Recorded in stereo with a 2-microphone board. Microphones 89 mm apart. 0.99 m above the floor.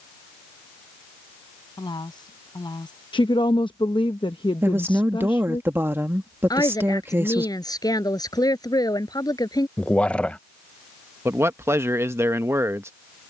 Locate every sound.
1.8 s a woman speaking: 55° left (ahead or behind)
3.1 s a woman speaking: 65° left (ahead or behind)
4.6 s a woman speaking: 25° right (ahead or behind)
6.5 s a woman speaking: 45° left (ahead or behind)
9.8 s a man speaking: 15° left (ahead or behind)
11.2 s a man speaking: 30° right (ahead or behind)